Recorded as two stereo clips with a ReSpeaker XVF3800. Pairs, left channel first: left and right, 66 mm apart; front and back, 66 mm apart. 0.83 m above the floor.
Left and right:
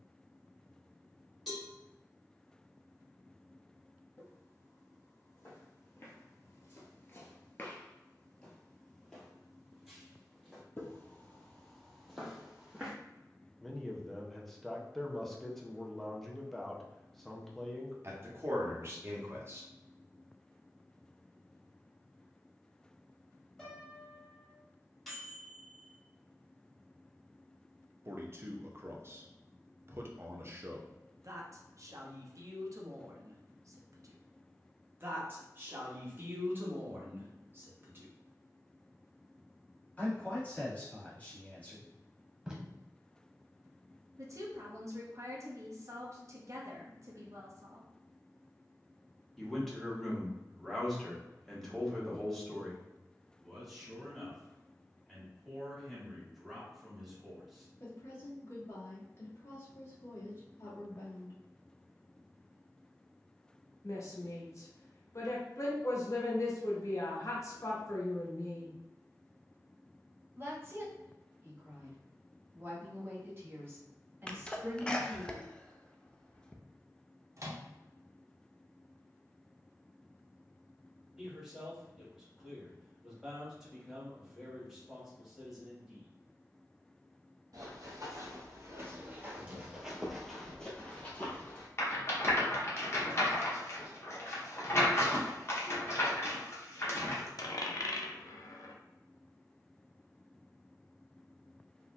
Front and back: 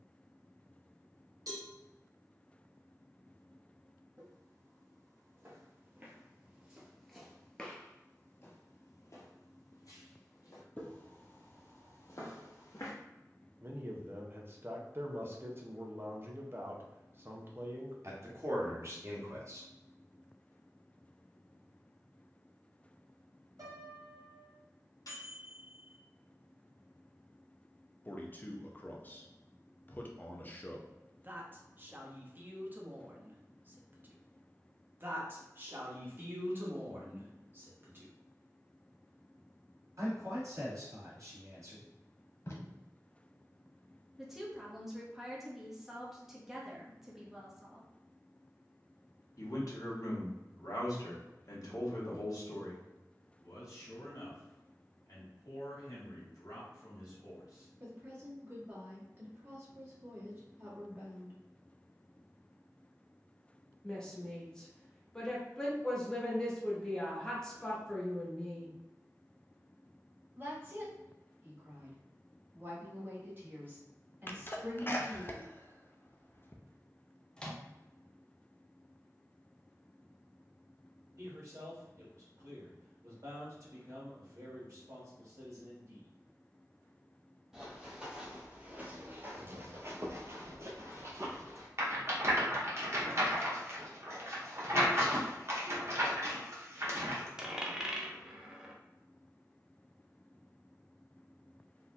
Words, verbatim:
Many of them had stacked their muskets and were lounging about, some playing at the coroner's inquest. forty-two across. Put on a show. That shall ye feel to morn, said the two. That shall ye feel to morn, said the two. I'm quite satisfied, she answered. The two problems require to be solved together to be well solved. He went to her room, roused her, and told her the whole story. It was sure enough, and poor Henry dropped from his horse. With present goodbye and a prosperous voyage outward bound. Messmates, but if Flint was living, this would be a hot spot for you and me. That's it, he cried, wiping away the tears and springing to. He herself, it was clear, was bound to become a very responsible citizen indeed.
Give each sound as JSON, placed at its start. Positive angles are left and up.
{"t": 1.5, "sound": "a cowbell", "azimuth_deg": 180, "distance_m": 1.5}
{"t": 4.2, "sound": "footsteps", "azimuth_deg": 145, "distance_m": 1.9}
{"t": 10.8, "sound": "footsteps", "azimuth_deg": 55, "distance_m": 1.0}
{"t": 13.6, "sound": "a man speaking", "azimuth_deg": 175, "distance_m": 0.7}
{"t": 18.0, "sound": "a man speaking", "azimuth_deg": -140, "distance_m": 1.1}
{"t": 23.6, "sound": "a piano", "azimuth_deg": 165, "distance_m": 1.5}
{"t": 25.1, "sound": "a microwave", "azimuth_deg": 0, "distance_m": 1.3}
{"t": 28.1, "sound": "a man speaking", "azimuth_deg": -55, "distance_m": 0.6}
{"t": 31.2, "sound": "a woman speaking", "azimuth_deg": -120, "distance_m": 0.8}
{"t": 35.0, "sound": "a woman speaking", "azimuth_deg": -135, "distance_m": 1.2}
{"t": 40.0, "sound": "a man speaking", "azimuth_deg": 155, "distance_m": 2.0}
{"t": 42.5, "sound": "tape being pulled", "azimuth_deg": -15, "distance_m": 0.8}
{"t": 44.2, "sound": "a woman speaking", "azimuth_deg": -95, "distance_m": 1.0}
{"t": 49.4, "sound": "a man speaking", "azimuth_deg": 5, "distance_m": 1.3}
{"t": 53.3, "sound": "a man speaking", "azimuth_deg": 0, "distance_m": 1.9}
{"t": 57.8, "sound": "a woman speaking", "azimuth_deg": 130, "distance_m": 1.7}
{"t": 63.8, "sound": "a woman speaking", "azimuth_deg": 75, "distance_m": 1.1}
{"t": 70.4, "sound": "a woman speaking", "azimuth_deg": -135, "distance_m": 1.4}
{"t": 74.3, "sound": "a sneeze", "azimuth_deg": 20, "distance_m": 0.6}
{"t": 77.4, "sound": "a microwave", "azimuth_deg": -75, "distance_m": 0.6}
{"t": 81.2, "sound": "a man speaking", "azimuth_deg": -175, "distance_m": 1.8}
{"t": 87.5, "sound": "running footsteps", "azimuth_deg": -100, "distance_m": 1.5}
{"t": 91.8, "sound": "a rattle", "azimuth_deg": 135, "distance_m": 0.9}
{"t": 97.4, "sound": "a dropped coin", "azimuth_deg": 100, "distance_m": 0.6}